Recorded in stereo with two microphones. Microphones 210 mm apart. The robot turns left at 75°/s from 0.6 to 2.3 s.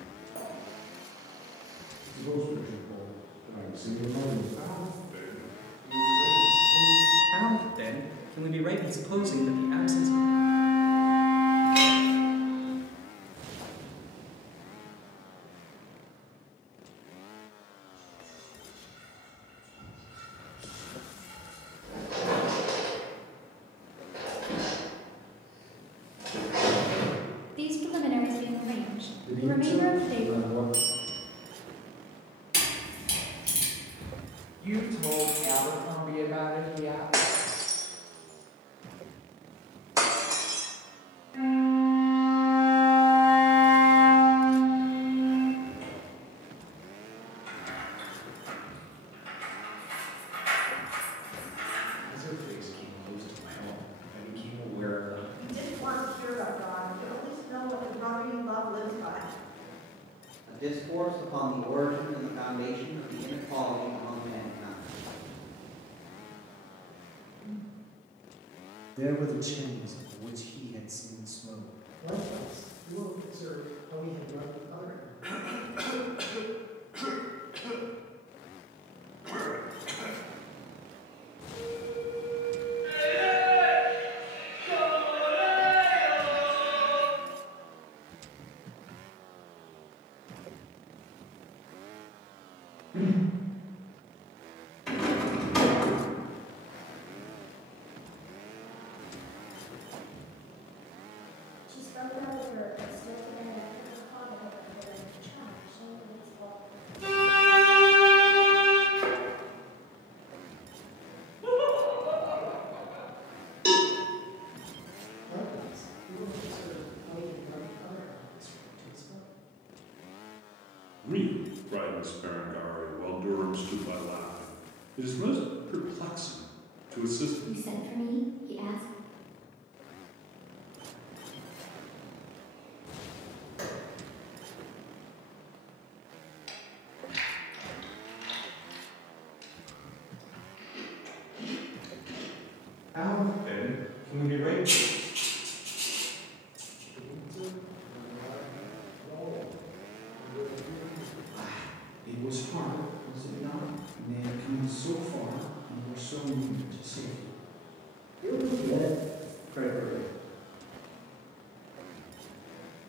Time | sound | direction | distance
0.3 | a clink | 30° left (ahead or behind) | 1.3 m
2.1 | a man speaking | 85° right | 0.9 m
4.6 | a man speaking | 20° right (ahead or behind) | 1.4 m
5.9 | a violin | 75° left (ahead or behind) | 0.5 m
7.3 | a man speaking | 80° right | 0.5 m
9.2 | a flute | 25° left (ahead or behind) | 0.6 m
11.7 | a clink | 55° left (ahead or behind) | 0.8 m
17.9 | whispering | 35° right (ahead or behind) | 1.9 m
21.8 | a squeak | 45° right (ahead or behind) | 1.2 m
27.6 | a woman speaking | 30° right (ahead or behind) | 0.6 m
29.2 | a man speaking | 75° right (ahead or behind) | 1.9 m
30.7 | a bell | 70° right (ahead or behind) | 1.2 m
32.5 | a camera shutter | 50° right (ahead or behind) | 1.6 m
34.6 | a woman speaking | 60° right (ahead or behind) | 1.5 m
37.1 | breaking glass | 15° right (ahead or behind) | 0.6 m
41.3 | a flute | 10° left (ahead or behind) | 1.2 m
45.6 | a cupboard door | 25° right (ahead or behind) | 1.5 m
47.5 | keys jangling | 30° right (ahead or behind) | 1.7 m
52.1 | a man speaking | 70° right (ahead or behind) | 1.5 m
55.4 | a woman speaking | 85° right | 1.9 m
60.5 | a man speaking | 60° right (ahead or behind) | 1.0 m
67.4 | a whoosh | 25° right (ahead or behind) | 0.8 m
69.0 | a man speaking | 15° right (ahead or behind) | 0.7 m
72.0 | a man speaking | 70° right (ahead or behind) | 2.0 m
75.2 | a cough | 5° right (ahead or behind) | 0.8 m
81.5 | a flute | 10° left (ahead or behind) | 0.7 m
82.8 | singing | 75° right (ahead or behind) | 1.1 m
92.9 | a whoosh | 65° right (ahead or behind) | 0.7 m
94.9 | a rattle | centre (ahead or behind) | 1.1 m
101.7 | a woman speaking | 50° right (ahead or behind) | 1.5 m
107.0 | a violin | 30° right (ahead or behind) | 1.6 m
109.0 | a thud | 15° right (ahead or behind) | 1.0 m
111.4 | laughter | centre (ahead or behind) | 1.9 m
113.7 | a cowbell | 45° right (ahead or behind) | 1.1 m
115.3 | a man speaking | 55° right (ahead or behind) | 2.0 m
121.0 | a man speaking | 45° right (ahead or behind) | 0.6 m
127.4 | a woman speaking | 10° right (ahead or behind) | 1.4 m
133.6 | a clap | 80° right | 2.0 m
136.5 | chewing | 30° left (ahead or behind) | 1.3 m
142.9 | a man speaking | 65° right (ahead or behind) | 1.8 m
144.7 | writing | 30° right (ahead or behind) | 1.2 m
146.9 | a man speaking | 50° right (ahead or behind) | 1.6 m
151.3 | a man speaking | 55° right (ahead or behind) | 0.6 m
158.2 | a man speaking | 75° right (ahead or behind) | 1.4 m